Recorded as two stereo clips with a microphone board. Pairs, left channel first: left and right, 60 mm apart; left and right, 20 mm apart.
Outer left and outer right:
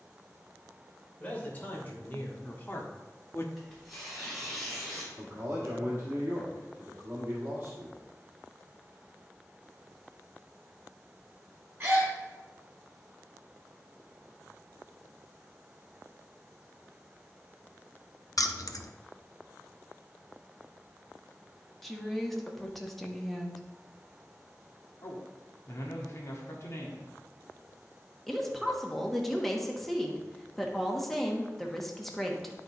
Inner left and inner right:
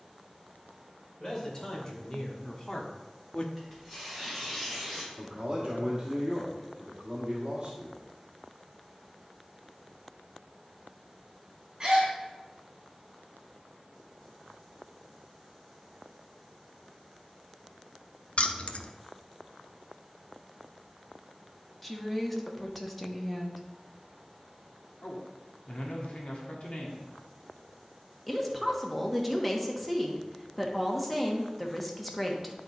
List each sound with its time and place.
1.2 s a man speaking: 25° left (ahead or behind), 2.5 m; by 3.5 s 40° left (ahead or behind), 1.0 m
3.6 s tearing paper: centre (ahead or behind), 3 m
5.2 s a man speaking: 35° right (ahead or behind), 1.6 m
11.8 s a gasp: 35° right (ahead or behind), 3 m
18.4 s keys jangling: 65° left (ahead or behind), 0.5 m
21.8 s a woman speaking: centre (ahead or behind), 1.1 m
25.0 s a man speaking: 50° left (ahead or behind), 1.6 m
28.3 s a woman speaking: 5° left (ahead or behind), 1.1 m